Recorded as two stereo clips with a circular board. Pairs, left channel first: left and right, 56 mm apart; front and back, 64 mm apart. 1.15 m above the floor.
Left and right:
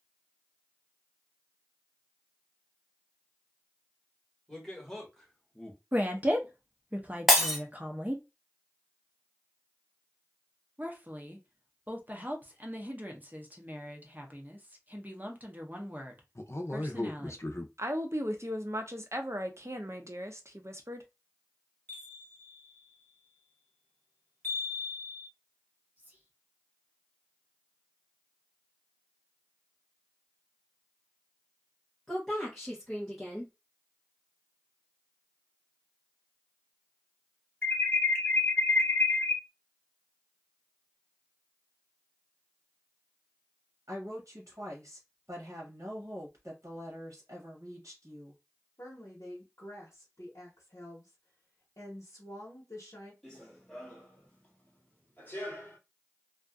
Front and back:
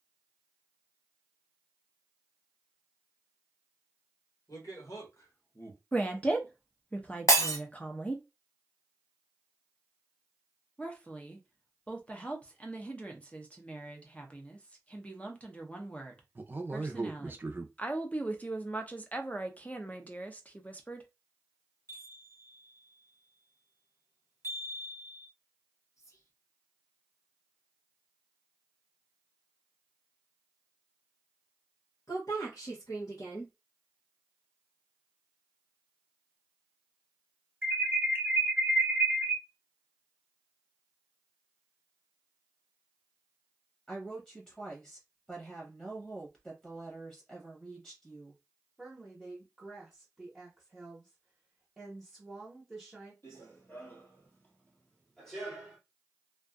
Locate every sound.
4.5 s a man speaking: 5° left, 1.5 m
5.9 s a woman speaking: 50° right, 0.6 m
7.3 s breaking glass: 5° right, 0.7 m
10.8 s a woman speaking: 55° right, 0.6 m
16.4 s a man speaking: 120° left, 0.5 m
17.8 s a woman speaking: 65° right, 0.5 m
21.9 s a chime: 25° left, 1.0 m
26.0 s whispering: 35° right, 1.2 m
32.1 s a woman speaking: 10° left, 0.9 m
37.6 s an alarm: 130° left, 1.1 m
43.9 s a woman speaking: 70° right, 1.0 m
48.8 s a woman speaking: 95° left, 1.0 m
53.2 s running footsteps: straight ahead, 1.4 m; by 55.8 s 100° left, 1.4 m